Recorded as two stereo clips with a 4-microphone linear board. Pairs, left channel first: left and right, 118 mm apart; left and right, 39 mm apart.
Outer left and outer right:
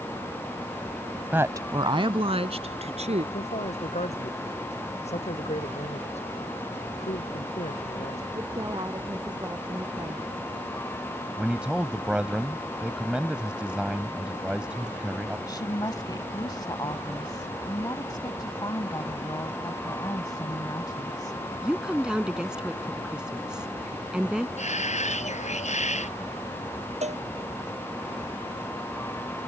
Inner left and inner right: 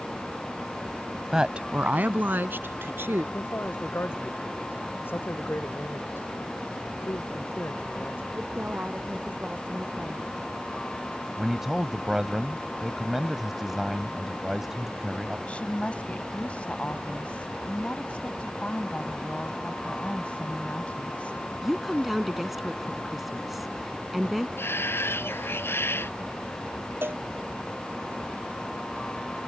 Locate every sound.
1.3 s a woman speaking: 15° right (ahead or behind); by 3.2 s 65° right (ahead or behind)
3.3 s a man speaking: 65° left (ahead or behind)
8.3 s a woman speaking: 35° right (ahead or behind)
11.4 s a man speaking: 10° right (ahead or behind)
15.5 s a woman speaking: 35° left (ahead or behind)
21.6 s a woman speaking: 5° right (ahead or behind)
24.6 s a shout: 70° left (ahead or behind)
27.0 s a cowbell: 65° right (ahead or behind)